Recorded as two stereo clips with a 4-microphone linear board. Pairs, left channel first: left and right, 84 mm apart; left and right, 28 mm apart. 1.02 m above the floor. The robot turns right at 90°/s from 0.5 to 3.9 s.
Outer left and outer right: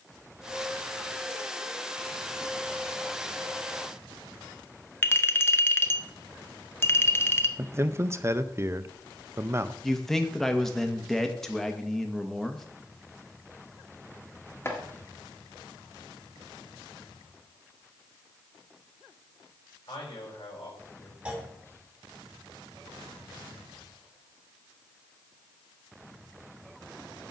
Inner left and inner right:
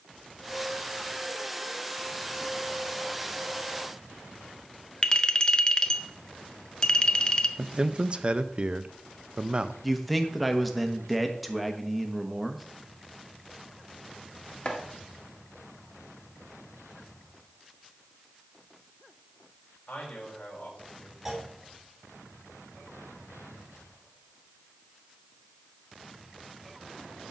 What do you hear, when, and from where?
5.0 s a clink: 30° left (ahead or behind), 0.6 m
7.6 s a man speaking: 30° right (ahead or behind), 0.5 m
9.8 s a man speaking: 5° left (ahead or behind), 1.1 m
14.7 s chopping: 30° left (ahead or behind), 1.5 m
19.9 s a man speaking: 80° left, 4.5 m
21.2 s a clunk: 15° right (ahead or behind), 2.5 m